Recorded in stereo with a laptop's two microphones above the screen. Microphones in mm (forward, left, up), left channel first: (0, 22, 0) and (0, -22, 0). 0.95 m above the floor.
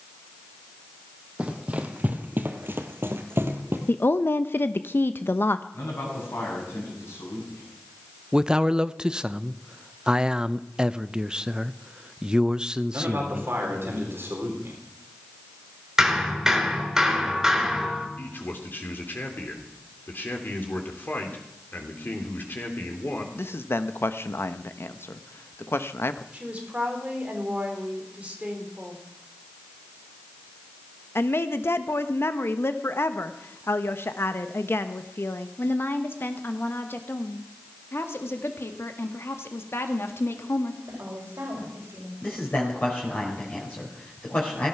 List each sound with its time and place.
1.4 s running footsteps: 25° right (ahead or behind), 2 m; by 3.8 s 55° right (ahead or behind), 1.9 m
3.9 s a woman speaking: 55° left (ahead or behind), 0.5 m
5.7 s a man speaking: 85° left, 6.5 m
8.3 s a man speaking: 20° right (ahead or behind), 0.5 m
12.9 s a man speaking: 65° right (ahead or behind), 3.5 m
16.0 s hammering: 10° right (ahead or behind), 3.5 m
18.2 s a man speaking: 50° left (ahead or behind), 3.5 m
23.4 s a man speaking: 60° left (ahead or behind), 0.8 m
26.3 s a woman speaking: 30° right (ahead or behind), 3 m
31.1 s a woman speaking: 65° left (ahead or behind), 0.8 m
35.6 s a woman speaking: 50° left (ahead or behind), 1.3 m
37.9 s a woman speaking: 70° left (ahead or behind), 1.7 m
40.9 s a woman speaking: 75° right (ahead or behind), 4 m
42.2 s a man speaking: 40° left (ahead or behind), 4.5 m